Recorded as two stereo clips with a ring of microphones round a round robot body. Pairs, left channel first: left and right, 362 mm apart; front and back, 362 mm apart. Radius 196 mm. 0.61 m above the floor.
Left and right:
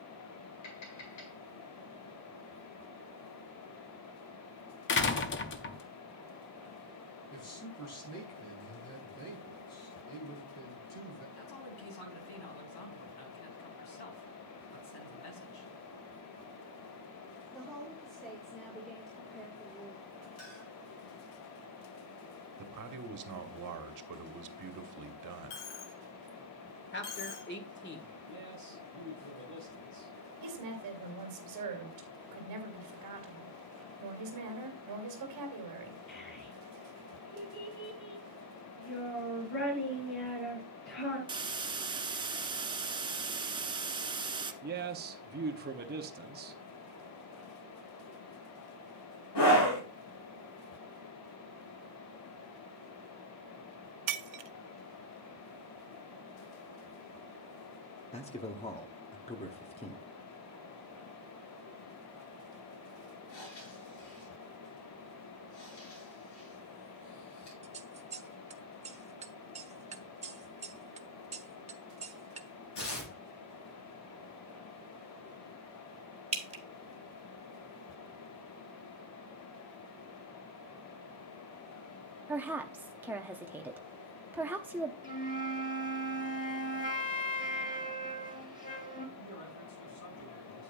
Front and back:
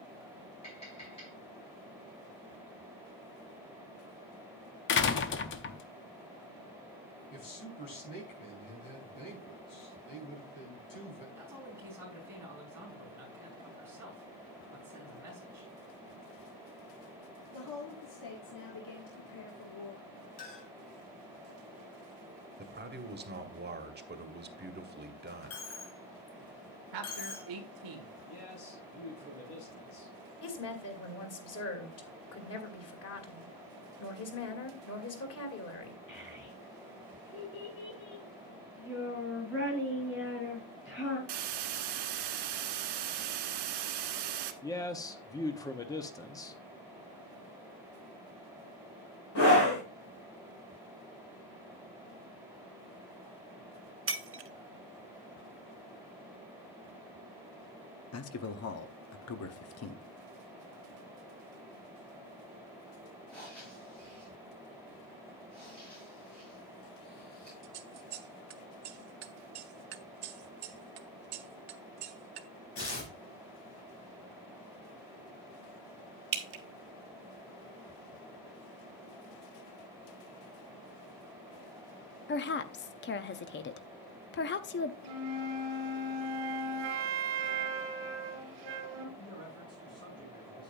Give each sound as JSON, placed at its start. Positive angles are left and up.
{"t": 0.6, "sound": "tapping", "azimuth_deg": 75, "distance_m": 6.5}
{"t": 4.9, "sound": "a door slam", "azimuth_deg": 45, "distance_m": 0.6}
{"t": 7.3, "sound": "a man speaking", "azimuth_deg": 40, "distance_m": 5.5}
{"t": 11.3, "sound": "a man speaking", "azimuth_deg": 95, "distance_m": 4.0}
{"t": 17.5, "sound": "a woman speaking", "azimuth_deg": 0, "distance_m": 1.6}
{"t": 20.4, "sound": "a clink", "azimuth_deg": 35, "distance_m": 4.0}
{"t": 22.6, "sound": "a man speaking", "azimuth_deg": -120, "distance_m": 1.3}
{"t": 25.5, "sound": "a dropped coin", "azimuth_deg": 55, "distance_m": 1.8}
{"t": 26.9, "sound": "a man speaking", "azimuth_deg": 150, "distance_m": 1.8}
{"t": 28.3, "sound": "a man speaking", "azimuth_deg": 30, "distance_m": 7.5}
{"t": 30.4, "sound": "a woman speaking", "azimuth_deg": -45, "distance_m": 2.5}
{"t": 36.1, "sound": "a child speaking", "azimuth_deg": 60, "distance_m": 5.5}
{"t": 41.3, "sound": "a hiss", "azimuth_deg": -165, "distance_m": 1.3}
{"t": 44.6, "sound": "a man speaking", "azimuth_deg": -70, "distance_m": 0.8}
{"t": 49.4, "sound": "a scream", "azimuth_deg": 55, "distance_m": 2.0}
{"t": 54.1, "sound": "breaking glass", "azimuth_deg": -125, "distance_m": 0.8}
{"t": 58.1, "sound": "a man speaking", "azimuth_deg": 25, "distance_m": 0.8}
{"t": 63.3, "sound": "breathing", "azimuth_deg": 85, "distance_m": 7.0}
{"t": 67.6, "sound": "scissors", "azimuth_deg": -160, "distance_m": 0.9}
{"t": 72.8, "sound": "tearing paper", "azimuth_deg": 60, "distance_m": 5.5}
{"t": 76.3, "sound": "dripping", "azimuth_deg": -160, "distance_m": 1.7}
{"t": 82.3, "sound": "a woman speaking", "azimuth_deg": -10, "distance_m": 0.6}
{"t": 85.0, "sound": "a flute", "azimuth_deg": 160, "distance_m": 3.0}
{"t": 89.2, "sound": "a man speaking", "azimuth_deg": 75, "distance_m": 6.0}